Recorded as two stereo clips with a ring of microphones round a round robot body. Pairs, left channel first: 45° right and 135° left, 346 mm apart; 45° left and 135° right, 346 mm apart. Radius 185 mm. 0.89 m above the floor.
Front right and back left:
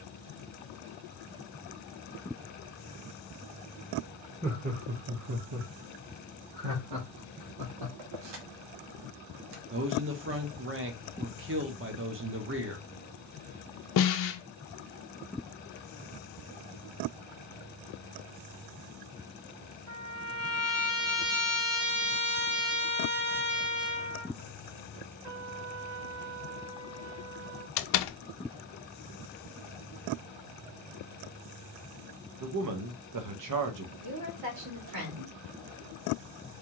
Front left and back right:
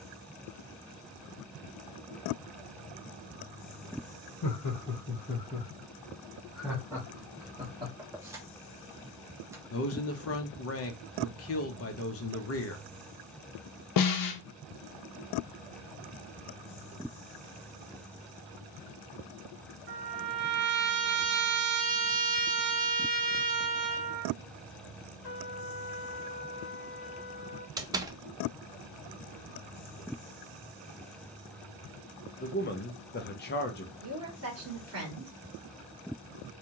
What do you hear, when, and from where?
4.4 s laughter: 65° left, 1.1 m; by 7.9 s 150° left, 2.5 m
8.0 s keys jangling: 145° left, 1.1 m
9.7 s a man speaking: 85° left, 0.9 m
14.0 s a snare drum: 10° left, 0.6 m
19.9 s a trumpet: 170° left, 1.7 m
25.2 s a trumpet: 75° left, 1.5 m
27.8 s a door slam: 55° right, 0.6 m
32.4 s a man speaking: 105° left, 0.8 m
34.0 s a woman speaking: 170° left, 2 m